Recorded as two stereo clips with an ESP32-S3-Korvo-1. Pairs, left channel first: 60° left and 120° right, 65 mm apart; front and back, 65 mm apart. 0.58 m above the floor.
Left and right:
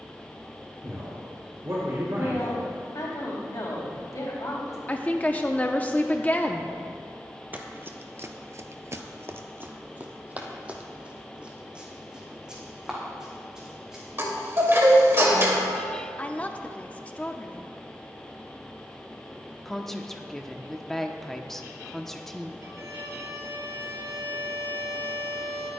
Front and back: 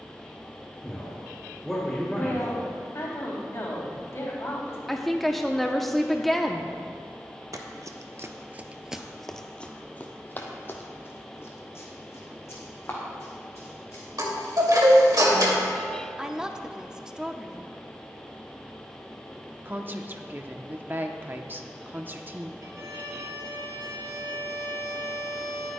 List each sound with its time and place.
0.8 s a man speaking: 85° right, 2.5 m
2.1 s a woman speaking: 40° left, 4 m
4.9 s a woman speaking: 85° left, 0.6 m
7.5 s running footsteps: 175° right, 1.0 m; by 14.0 s 40° right, 3.5 m
14.2 s a chime: 165° right, 2 m
16.2 s a woman speaking: 110° left, 0.7 m
19.6 s a woman speaking: 145° left, 0.7 m
22.6 s a violin: 150° right, 2.5 m